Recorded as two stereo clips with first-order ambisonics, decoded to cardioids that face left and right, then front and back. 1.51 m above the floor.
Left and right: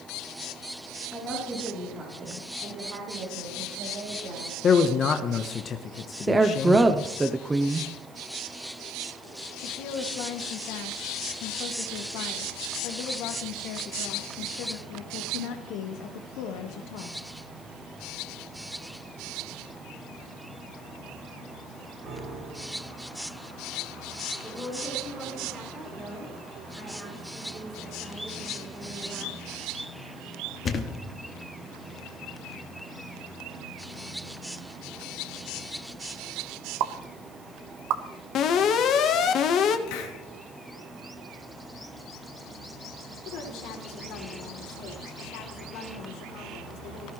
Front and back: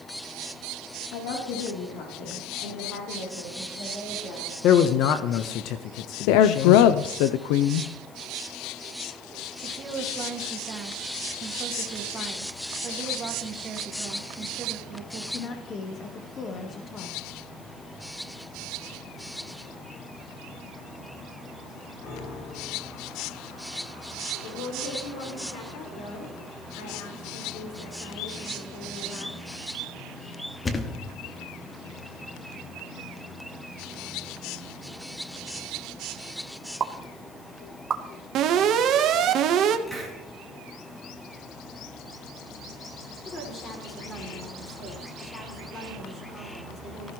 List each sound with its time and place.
1.1 s a woman speaking: 5° right, 3 m; by 4.5 s 55° right, 5 m
4.6 s a man speaking: 35° left, 0.9 m
6.3 s a woman speaking: 10° right, 0.6 m
9.6 s a woman speaking: 115° left, 2 m
15.3 s a woman speaking: 65° left, 1.0 m
22.0 s a piano: 35° right, 6.5 m
24.4 s a woman speaking: 5° right, 5 m
30.6 s a thud: 60° left, 1.0 m
36.8 s a pop: 115° right, 1.2 m
38.4 s an alarm: 135° left, 1.1 m
39.9 s a hiss: 95° left, 3.5 m
43.2 s a woman speaking: 75° left, 5.5 m